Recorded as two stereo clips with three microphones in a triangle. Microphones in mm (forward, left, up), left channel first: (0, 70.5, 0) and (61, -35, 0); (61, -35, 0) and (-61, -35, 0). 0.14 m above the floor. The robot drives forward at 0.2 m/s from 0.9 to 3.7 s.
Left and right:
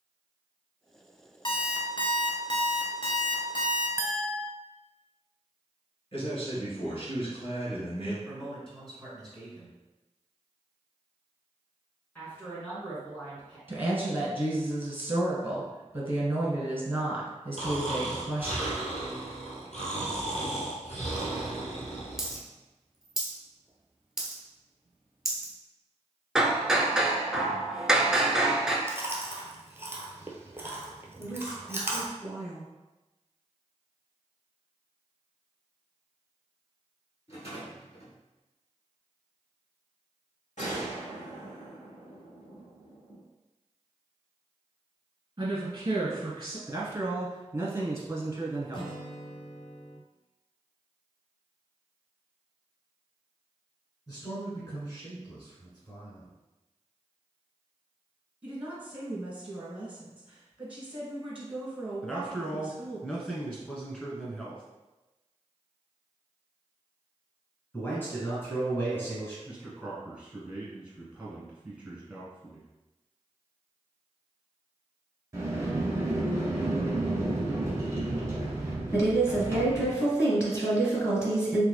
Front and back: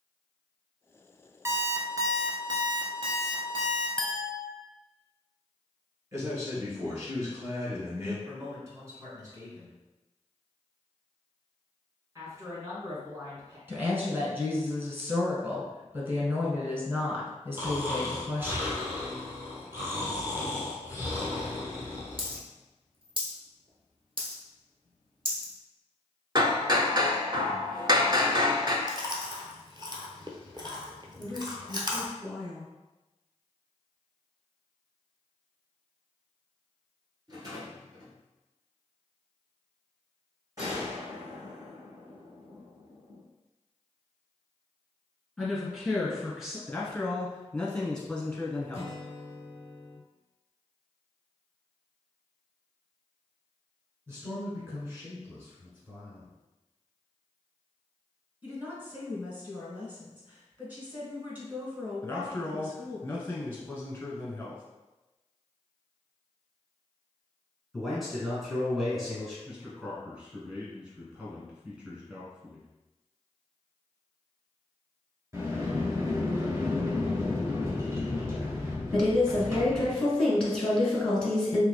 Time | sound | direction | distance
1.4 | an alarm clock | 130° left | 0.5 m
4.0 | a clink | 70° right | 0.6 m
6.1 | a man speaking | 130° left | 2.0 m
8.2 | a man speaking | 160° right | 1.8 m
12.2 | a man speaking | 175° left | 1.4 m
13.7 | a woman speaking | 120° right | 1.2 m
17.6 | snoring | 110° left | 1.1 m
22.2 | a dropped coin | 145° right | 1.0 m
26.4 | hammering | 145° right | 0.5 m
28.9 | chewing | 130° right | 0.8 m
31.2 | a woman speaking | 90° left | 1.2 m
37.3 | a rattle | 135° left | 1.9 m
40.6 | a gunshot | 120° left | 1.7 m
45.4 | a woman speaking | 95° right | 1.4 m
46.7 | a man speaking | 70° right | 1.1 m
48.7 | a guitar | 160° left | 0.9 m
54.1 | a man speaking | 130° left | 1.3 m
58.4 | a woman speaking | 125° right | 1.4 m
62.0 | a man speaking | 60° left | 1.3 m
67.7 | a man speaking | 95° left | 1.4 m
69.5 | a man speaking | 120° right | 1.2 m
75.3 | a sliding door | 115° right | 1.2 m
78.9 | a woman speaking | 80° left | 1.3 m